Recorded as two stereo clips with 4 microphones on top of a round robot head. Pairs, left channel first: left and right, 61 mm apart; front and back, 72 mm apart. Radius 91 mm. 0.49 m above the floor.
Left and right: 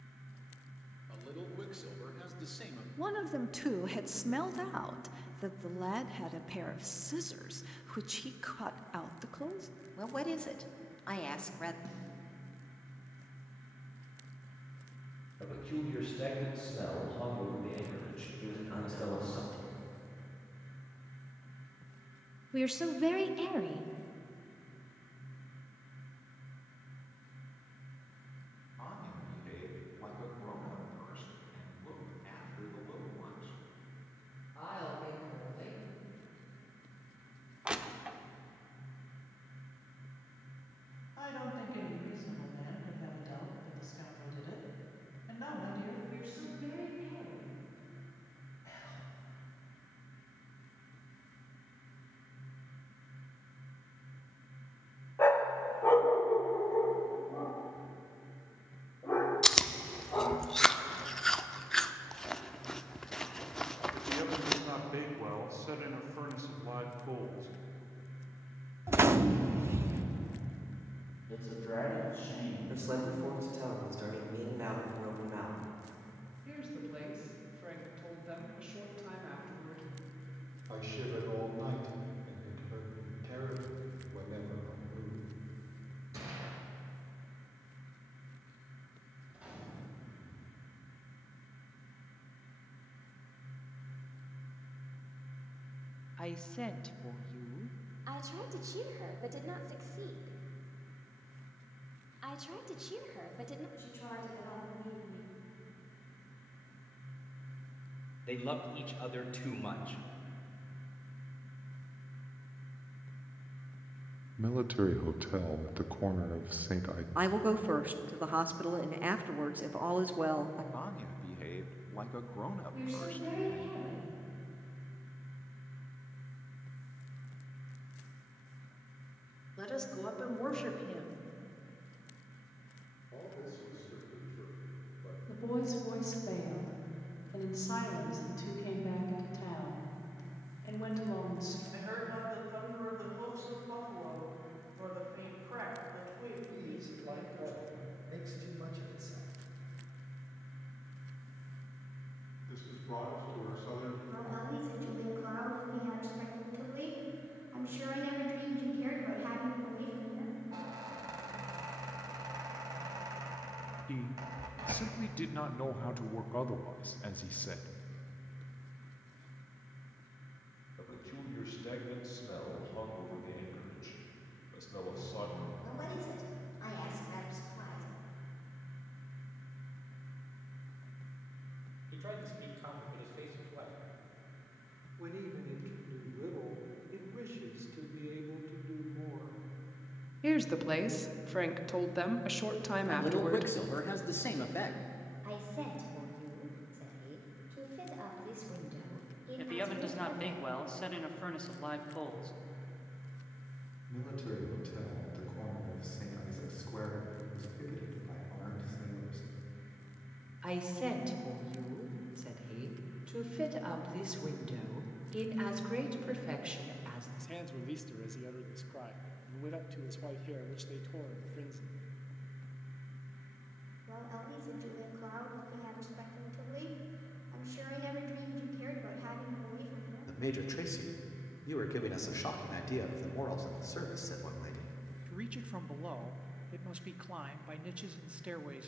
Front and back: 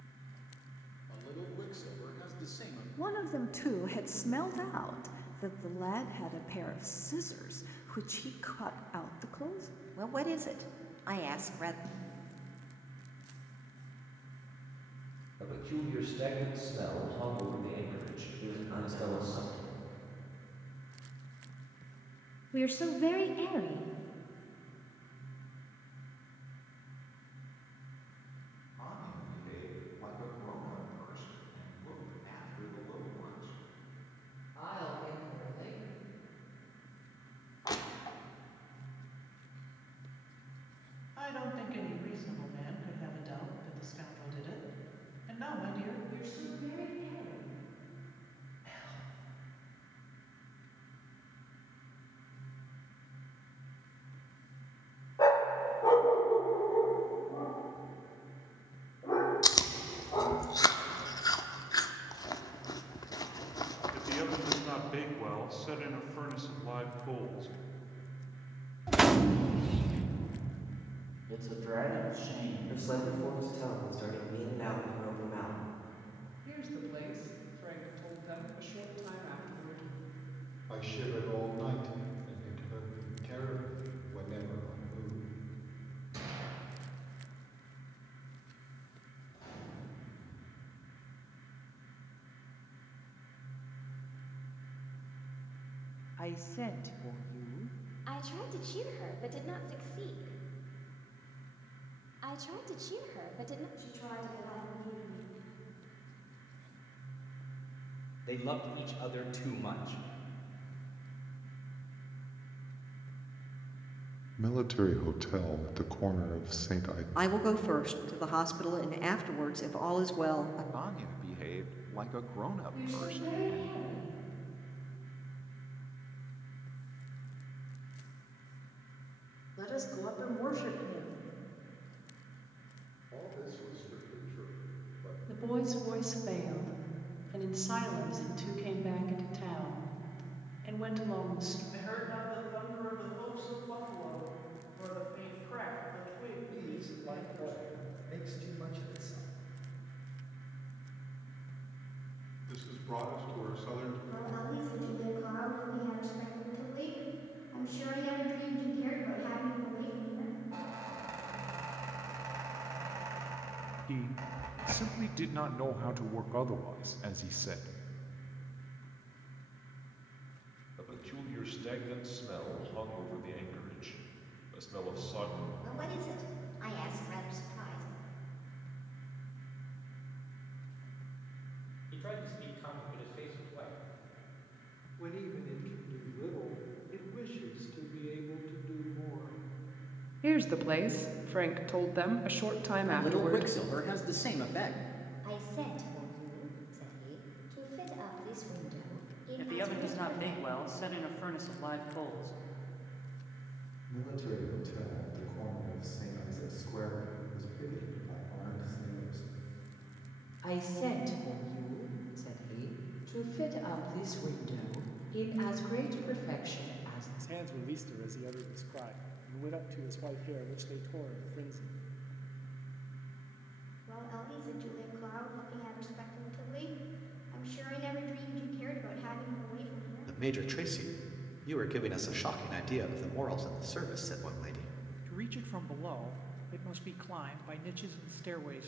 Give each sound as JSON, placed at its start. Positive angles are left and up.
{"t": 1.1, "sound": "a man speaking", "azimuth_deg": -20, "distance_m": 2.5}
{"t": 3.0, "sound": "a woman speaking", "azimuth_deg": -5, "distance_m": 0.8}
{"t": 10.0, "sound": "a woman speaking", "azimuth_deg": 155, "distance_m": 0.9}
{"t": 11.8, "sound": "a snare drum", "azimuth_deg": -125, "distance_m": 3.0}
{"t": 15.4, "sound": "a man speaking", "azimuth_deg": 165, "distance_m": 2.0}
{"t": 18.4, "sound": "a man speaking", "azimuth_deg": 180, "distance_m": 2.5}
{"t": 22.5, "sound": "a woman speaking", "azimuth_deg": -10, "distance_m": 0.9}
{"t": 28.8, "sound": "a man speaking", "azimuth_deg": 25, "distance_m": 5.0}
{"t": 34.5, "sound": "a woman speaking", "azimuth_deg": 25, "distance_m": 3.5}
{"t": 37.6, "sound": "crushing", "azimuth_deg": -15, "distance_m": 1.0}
{"t": 41.2, "sound": "a woman speaking", "azimuth_deg": 80, "distance_m": 3.0}
{"t": 46.1, "sound": "a woman speaking", "azimuth_deg": -155, "distance_m": 4.0}
{"t": 48.6, "sound": "whispering", "azimuth_deg": 70, "distance_m": 4.5}
{"t": 55.2, "sound": "a dog barking", "azimuth_deg": 40, "distance_m": 1.0}
{"t": 59.4, "sound": "chewing", "azimuth_deg": 10, "distance_m": 0.6}
{"t": 63.9, "sound": "a man speaking", "azimuth_deg": -95, "distance_m": 1.7}
{"t": 68.9, "sound": "a gunshot", "azimuth_deg": -95, "distance_m": 0.7}
{"t": 71.3, "sound": "a man speaking", "azimuth_deg": 140, "distance_m": 4.5}
{"t": 72.7, "sound": "a man speaking", "azimuth_deg": -55, "distance_m": 2.5}
{"t": 76.5, "sound": "a woman speaking", "azimuth_deg": -165, "distance_m": 3.5}
{"t": 80.7, "sound": "a man speaking", "azimuth_deg": -90, "distance_m": 3.0}
{"t": 86.1, "sound": "a gunshot", "azimuth_deg": -130, "distance_m": 2.0}
{"t": 89.3, "sound": "a gunshot", "azimuth_deg": -20, "distance_m": 5.5}
{"t": 96.2, "sound": "a woman speaking", "azimuth_deg": 20, "distance_m": 0.8}
{"t": 98.1, "sound": "a woman speaking", "azimuth_deg": -75, "distance_m": 1.4}
{"t": 102.2, "sound": "a woman speaking", "azimuth_deg": -170, "distance_m": 1.0}
{"t": 103.8, "sound": "a woman speaking", "azimuth_deg": 45, "distance_m": 4.5}
{"t": 108.3, "sound": "a man speaking", "azimuth_deg": 25, "distance_m": 1.8}
{"t": 114.4, "sound": "a man speaking", "azimuth_deg": -70, "distance_m": 0.7}
{"t": 117.2, "sound": "a woman speaking", "azimuth_deg": -70, "distance_m": 0.7}
{"t": 120.7, "sound": "a man speaking", "azimuth_deg": 125, "distance_m": 0.8}
{"t": 122.7, "sound": "a woman speaking", "azimuth_deg": -140, "distance_m": 6.0}
{"t": 129.6, "sound": "a woman speaking", "azimuth_deg": 15, "distance_m": 2.0}
{"t": 133.1, "sound": "a man speaking", "azimuth_deg": 115, "distance_m": 2.5}
{"t": 135.3, "sound": "a woman speaking", "azimuth_deg": 100, "distance_m": 3.0}
{"t": 141.7, "sound": "a woman speaking", "azimuth_deg": -60, "distance_m": 4.5}
{"t": 146.5, "sound": "a man speaking", "azimuth_deg": -100, "distance_m": 2.5}
{"t": 152.5, "sound": "a man speaking", "azimuth_deg": 100, "distance_m": 4.5}
{"t": 154.1, "sound": "a woman speaking", "azimuth_deg": -45, "distance_m": 5.0}
{"t": 160.5, "sound": "a squeak", "azimuth_deg": -125, "distance_m": 0.9}
{"t": 163.9, "sound": "a man speaking", "azimuth_deg": 140, "distance_m": 0.8}
{"t": 170.8, "sound": "a man speaking", "azimuth_deg": 100, "distance_m": 2.5}
{"t": 175.6, "sound": "a woman speaking", "azimuth_deg": 80, "distance_m": 6.5}
{"t": 181.9, "sound": "a man speaking", "azimuth_deg": -65, "distance_m": 3.5}
{"t": 185.0, "sound": "a man speaking", "azimuth_deg": -60, "distance_m": 2.0}
{"t": 190.2, "sound": "a woman speaking", "azimuth_deg": 180, "distance_m": 1.0}
{"t": 192.9, "sound": "a man speaking", "azimuth_deg": 50, "distance_m": 1.0}
{"t": 195.2, "sound": "a woman speaking", "azimuth_deg": -145, "distance_m": 2.0}
{"t": 199.4, "sound": "a man speaking", "azimuth_deg": 25, "distance_m": 1.5}
{"t": 203.9, "sound": "a man speaking", "azimuth_deg": 20, "distance_m": 5.0}
{"t": 210.4, "sound": "a woman speaking", "azimuth_deg": -20, "distance_m": 2.0}
{"t": 217.2, "sound": "a man speaking", "azimuth_deg": 175, "distance_m": 0.9}
{"t": 223.9, "sound": "a woman speaking", "azimuth_deg": -75, "distance_m": 2.0}
{"t": 230.1, "sound": "a man speaking", "azimuth_deg": 85, "distance_m": 1.6}
{"t": 235.1, "sound": "a man speaking", "azimuth_deg": -140, "distance_m": 0.7}